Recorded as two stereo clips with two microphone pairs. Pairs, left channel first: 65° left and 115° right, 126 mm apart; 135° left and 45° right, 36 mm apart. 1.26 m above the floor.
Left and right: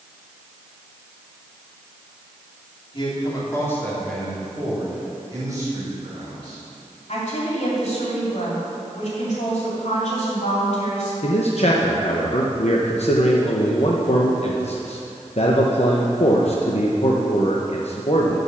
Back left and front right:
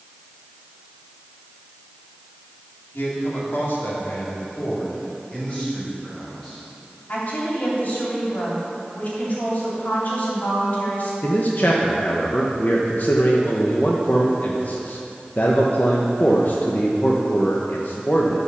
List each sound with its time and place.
2.9 s a man speaking: 115° left, 3 m; by 6.6 s 165° right, 5 m
7.1 s a woman speaking: 90° left, 3.5 m
11.2 s a man speaking: 95° left, 0.9 m